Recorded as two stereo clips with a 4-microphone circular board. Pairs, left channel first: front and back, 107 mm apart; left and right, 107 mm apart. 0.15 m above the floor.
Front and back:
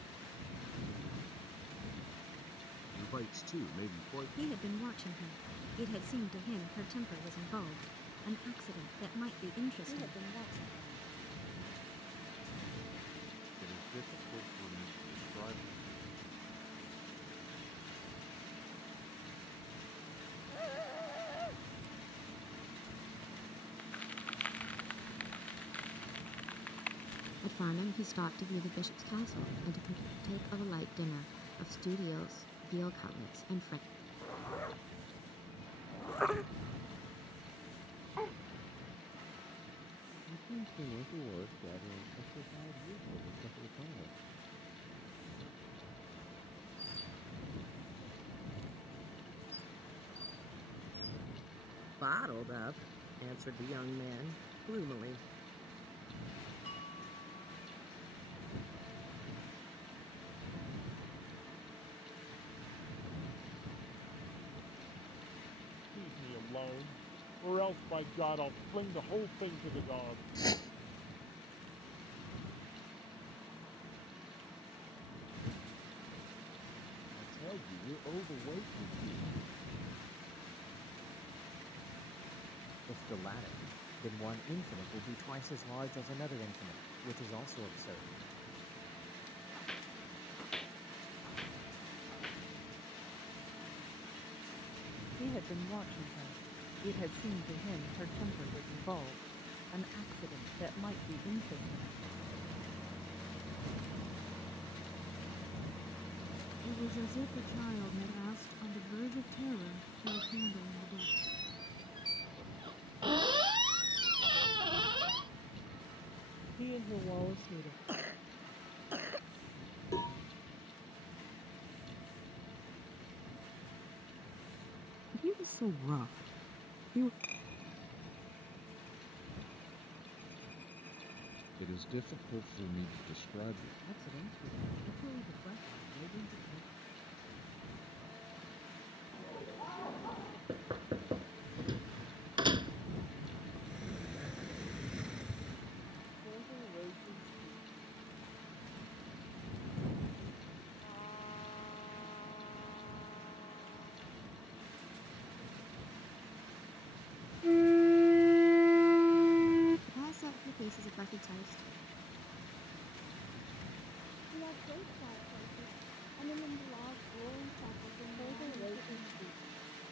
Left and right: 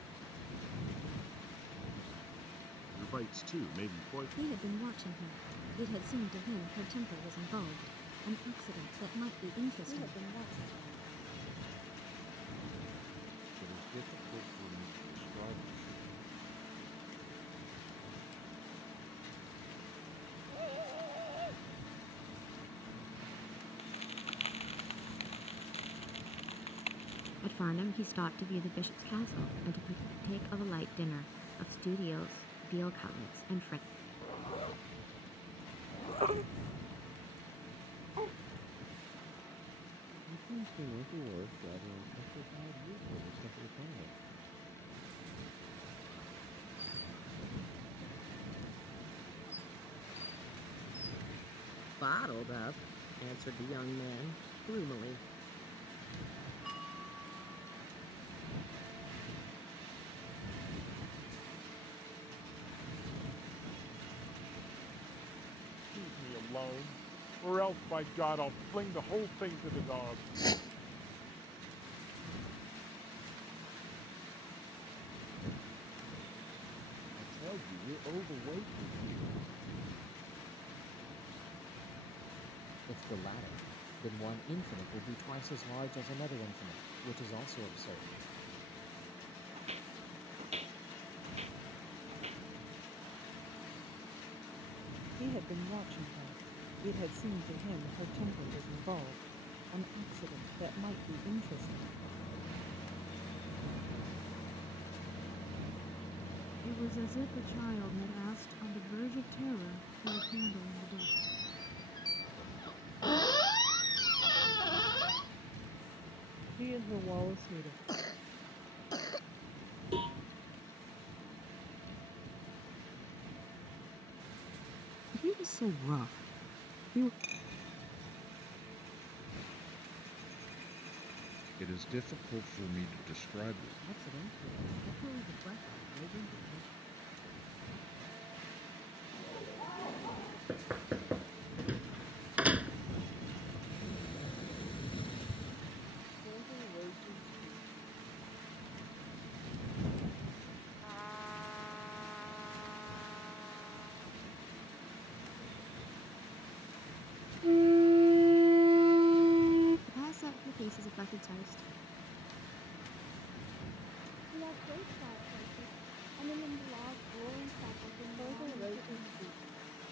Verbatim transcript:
Your bites, too, may be poisonous. He had been watching her. It had seemed to him her temper was involved. An accident that might be interesting. He had been watching her. It is difficult for me to describe it to you. At Farnham, he stopped to view the bishop's castle and to partake of a light dinner of stewed eels, veal cutlets, and French. He seems to know the worst rather on countryside roof of a couple of times. Bottled up, answered the young man, gloomily. Leave me alone, or else, by God, I'll fling the whole thing to the dogs. I tell you, we're overweight with you. If the latter, then one infinite will be twice as large as another infinite, which is also absurd. He had been watching her. It had seemed to him her temper was involved. An accident that might be interesting. It was as if a child had asked on the verge of terror for a candle in the dark. He and her Wallace Needle. But he was so rough. He was... It is difficult for me to describe it. Accident was echoing the fresh, fragrant atmosphere. Pieces of buttered toast. We have great fireplaces, and in the large roaring chapels in the mountains.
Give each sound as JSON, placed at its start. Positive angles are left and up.
{"t": 3.0, "sound": "a man speaking", "azimuth_deg": 15}
{"t": 4.4, "sound": "a woman speaking", "azimuth_deg": -80}
{"t": 9.9, "sound": "a woman speaking", "azimuth_deg": 65}
{"t": 13.6, "sound": "a man speaking", "azimuth_deg": -75}
{"t": 20.5, "sound": "a scream", "azimuth_deg": -70}
{"t": 23.8, "sound": "a crack", "azimuth_deg": 75}
{"t": 27.4, "sound": "a woman speaking", "azimuth_deg": 30}
{"t": 33.9, "sound": "a zipper", "azimuth_deg": 65}
{"t": 36.2, "sound": "a baby crying", "azimuth_deg": -90}
{"t": 40.3, "sound": "a man speaking", "azimuth_deg": -70}
{"t": 45.7, "sound": "a squeak", "azimuth_deg": 20}
{"t": 52.0, "sound": "a woman speaking", "azimuth_deg": 125}
{"t": 56.6, "sound": "a bell", "azimuth_deg": -5}
{"t": 66.0, "sound": "a man speaking", "azimuth_deg": 15}
{"t": 70.3, "sound": "a whoosh", "azimuth_deg": 45}
{"t": 77.2, "sound": "a man speaking", "azimuth_deg": -45}
{"t": 82.9, "sound": "a man speaking", "azimuth_deg": 65}
{"t": 89.5, "sound": "footsteps", "azimuth_deg": -85}
{"t": 95.2, "sound": "a woman speaking", "azimuth_deg": -75}
{"t": 102.0, "sound": "a microwave", "azimuth_deg": 80}
{"t": 106.6, "sound": "a woman speaking", "azimuth_deg": 45}
{"t": 110.1, "sound": "a squeak", "azimuth_deg": 140}
{"t": 116.6, "sound": "a woman speaking", "azimuth_deg": -25}
{"t": 117.9, "sound": "a cough", "azimuth_deg": 120}
{"t": 119.9, "sound": "a cowbell", "azimuth_deg": -60}
{"t": 125.1, "sound": "a woman speaking", "azimuth_deg": -150}
{"t": 127.2, "sound": "a dropped coin", "azimuth_deg": 75}
{"t": 131.6, "sound": "a man speaking", "azimuth_deg": 5}
{"t": 133.8, "sound": "a man speaking", "azimuth_deg": -5}
{"t": 139.1, "sound": "laughter", "azimuth_deg": 55}
{"t": 140.5, "sound": "knocking", "azimuth_deg": -165}
{"t": 143.7, "sound": "a sliding door", "azimuth_deg": 100}
{"t": 146.2, "sound": "a woman speaking", "azimuth_deg": 65}
{"t": 150.8, "sound": "a trumpet", "azimuth_deg": 5}
{"t": 157.4, "sound": "a flute", "azimuth_deg": -105}
{"t": 159.9, "sound": "a woman speaking", "azimuth_deg": 45}
{"t": 164.3, "sound": "a woman speaking", "azimuth_deg": -40}
{"t": 168.2, "sound": "a woman speaking", "azimuth_deg": -15}